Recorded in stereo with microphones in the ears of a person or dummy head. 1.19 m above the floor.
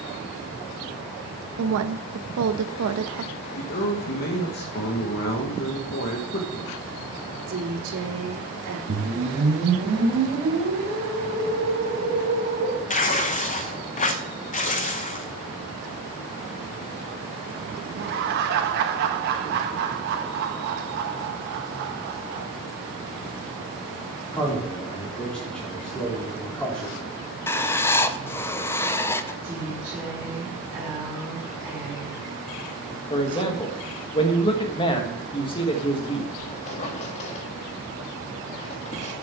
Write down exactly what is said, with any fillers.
What? Fold it for the top. No, remains on round and quiet quickly. D J Conway and I approached each other slowly and cautiously. D J L A. For example, when you look at man, you see that he is weak.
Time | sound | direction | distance
1.6 | a woman speaking | 85° right | 1.0 m
3.5 | a man speaking | 50° left (ahead or behind) | 1.4 m
7.5 | a woman speaking | 75° right (ahead or behind) | 3 m
8.9 | a whoosh | 45° right (ahead or behind) | 1.3 m
12.9 | tearing paper | 35° left (ahead or behind) | 0.8 m
17.9 | laughter | 55° right (ahead or behind) | 1.4 m
24.3 | a man speaking | 5° left (ahead or behind) | 3.5 m
27.5 | writing | 15° left (ahead or behind) | 0.5 m
29.4 | a woman speaking | 10° right (ahead or behind) | 4.5 m
33.1 | a man speaking | 25° left (ahead or behind) | 1.4 m
36.4 | a squeak | 35° left (ahead or behind) | 1.4 m